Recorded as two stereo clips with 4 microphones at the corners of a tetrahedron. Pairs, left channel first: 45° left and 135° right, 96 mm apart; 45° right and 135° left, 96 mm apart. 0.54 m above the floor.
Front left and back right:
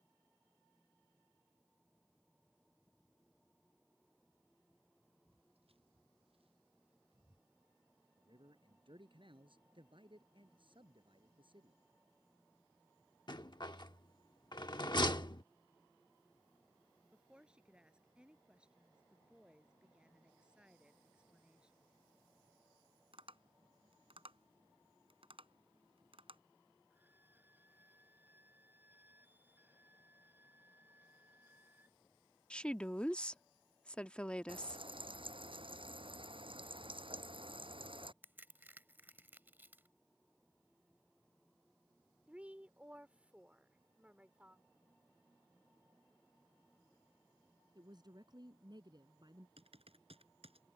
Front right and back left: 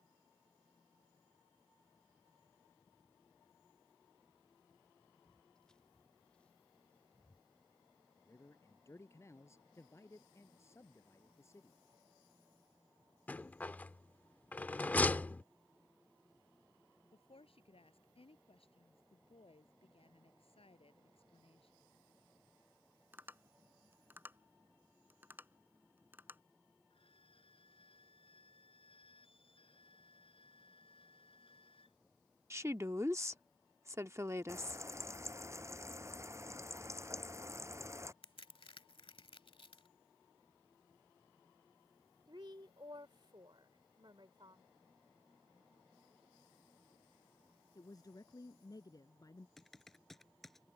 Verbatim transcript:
River and dirty canals divided and subdivided the city. Before she could ask any questions, the boys began an excited explanation. "She does," said Philetus. "Three or four," murmured Tom. It was directly negative by the...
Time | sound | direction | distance
5.2 | footsteps | 130° right | ?
8.2 | a man speaking | 105° right | ?
13.3 | a rattle | 20° left | ?
17.1 | a woman speaking | 55° right | ?
23.1 | tapping | 155° right | ?
26.9 | a violin | 65° right | ?
32.5 | a woman speaking | 115° left | ?
34.5 | frying | 165° right | ?
38.2 | a crack | 65° right | ?
42.3 | a woman speaking | 150° left | ?
47.8 | a woman speaking | 95° right | ?
49.6 | typing on a keyboard | 130° right | ?